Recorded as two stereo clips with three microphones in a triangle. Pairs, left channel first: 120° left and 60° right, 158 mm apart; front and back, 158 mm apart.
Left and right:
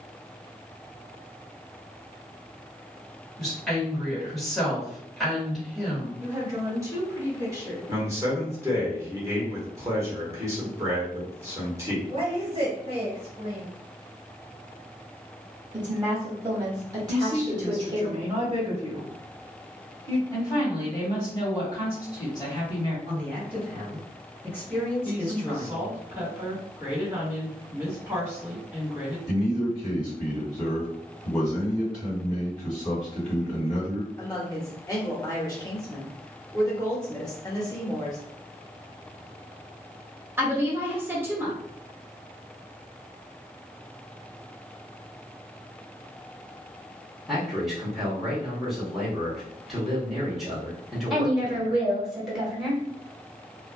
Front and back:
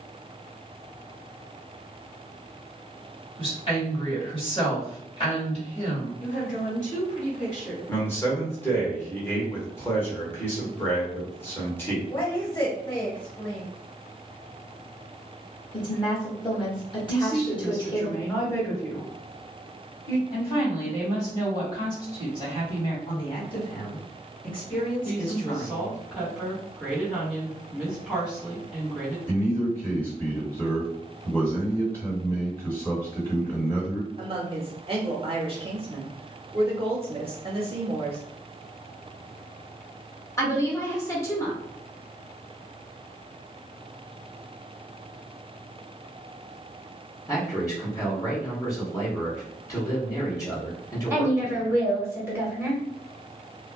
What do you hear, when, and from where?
3.4 s a woman speaking: 30° left, 1.6 m
6.2 s a woman speaking: 5° left, 1.3 m
7.9 s a man speaking: 45° right, 1.1 m
12.1 s a woman speaking: 40° right, 1.3 m
15.7 s a woman speaking: 20° right, 0.9 m
17.1 s a woman speaking: 55° right, 1.1 m
20.3 s a woman speaking: 60° left, 1.6 m
23.1 s a man speaking: 45° left, 1.9 m
25.1 s a woman speaking: 100° right, 1.3 m
29.3 s a man speaking: 70° left, 2.0 m
34.2 s a woman speaking: 170° left, 1.0 m
40.4 s a woman speaking: 15° right, 0.8 m
47.3 s a man speaking: 25° left, 1.0 m
51.1 s a woman speaking: 140° right, 1.0 m